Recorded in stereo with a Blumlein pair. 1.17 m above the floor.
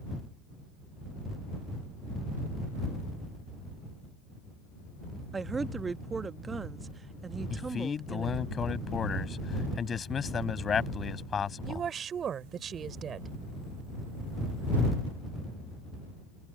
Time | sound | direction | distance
5.3 | a woman speaking | 15° right | ?
7.5 | a man speaking | 20° left | ?
11.7 | a woman speaking | 25° right | ?